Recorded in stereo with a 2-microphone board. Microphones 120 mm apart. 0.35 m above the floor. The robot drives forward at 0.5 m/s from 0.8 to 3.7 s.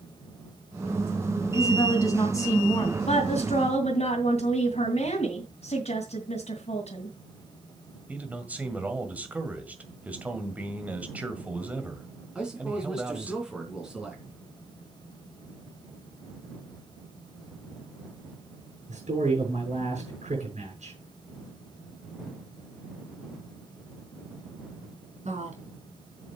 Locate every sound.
1.5 s a woman speaking: 25° left (ahead or behind), 3.5 m; by 2.9 s 30° left (ahead or behind), 3 m
3.0 s a woman speaking: 55° left (ahead or behind), 2.5 m; by 7.2 s 60° left (ahead or behind), 2.5 m
8.1 s a man speaking: 10° right (ahead or behind), 1.9 m
12.3 s a man speaking: 5° right (ahead or behind), 3 m
18.9 s a man speaking: 75° right (ahead or behind), 6 m
25.2 s a woman speaking: 75° right (ahead or behind), 5 m